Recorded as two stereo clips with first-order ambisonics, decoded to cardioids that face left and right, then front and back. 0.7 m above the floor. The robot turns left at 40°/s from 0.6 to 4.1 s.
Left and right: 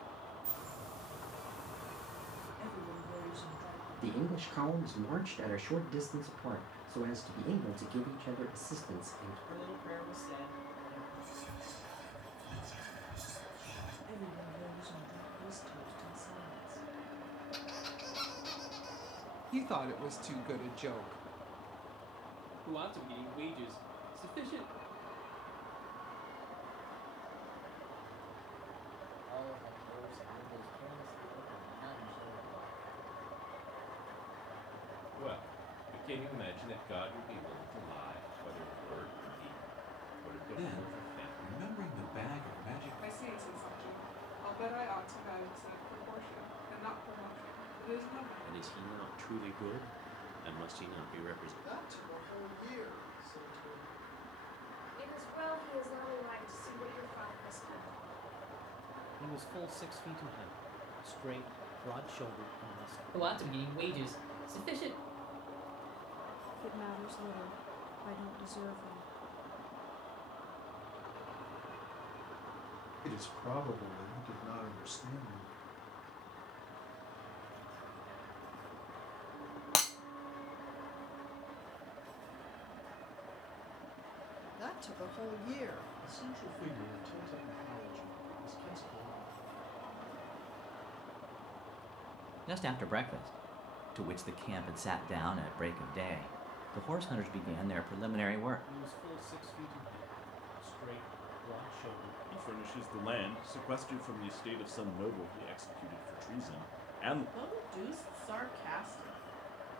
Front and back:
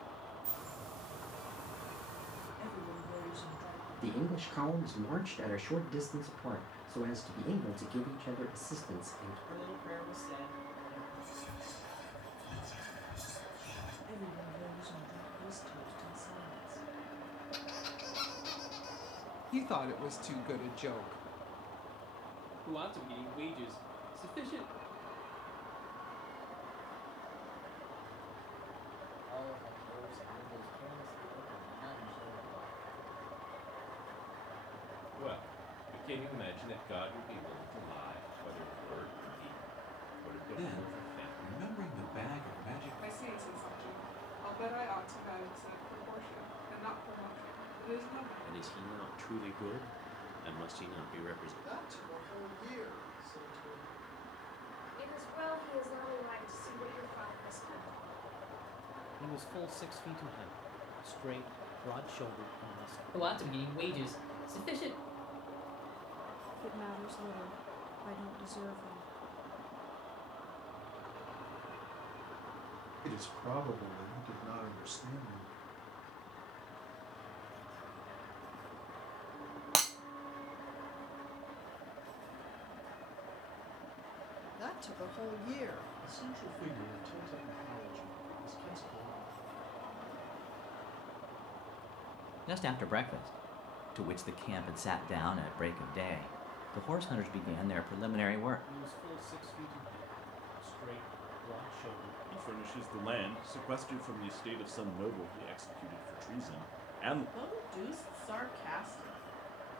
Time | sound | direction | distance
0.4 | a hiss | 130° right | 0.7 m
2.6 | a woman speaking | 10° left | 1.3 m
4.0 | a man speaking | 95° right | 1.1 m
9.5 | a man speaking | 70° left | 1.8 m
11.1 | whispering | 50° right | 1.5 m
14.1 | a woman speaking | 115° right | 0.9 m
17.5 | a squeak | 15° left | 0.7 m
19.5 | a woman speaking | 30° right | 0.6 m
22.7 | a man speaking | 110° right | 1.2 m
29.3 | a man speaking | 75° right | 1.2 m
35.2 | a man speaking | 45° left | 1.1 m
40.5 | a man speaking | 55° left | 2.0 m
43.0 | a woman speaking | 45° left | 2.5 m
48.4 | a man speaking | 90° right | 0.6 m
51.6 | a woman speaking | 90° left | 1.9 m
55.0 | a woman speaking | 45° left | 2.5 m
59.2 | a man speaking | 10° right | 0.5 m
63.1 | a man speaking | 60° right | 1.0 m
66.6 | a woman speaking | 85° left | 0.5 m
73.0 | a man speaking | 145° left | 1.3 m
79.8 | breaking glass | 125° left | 0.7 m
84.6 | a woman speaking | 30° left | 0.5 m
86.0 | a man speaking | 155° left | 2.5 m
92.5 | a man speaking | 15° right | 0.5 m
98.7 | a man speaking | 80° left | 0.9 m
102.3 | a man speaking | 130° left | 0.6 m
107.3 | a woman speaking | 70° right | 1.5 m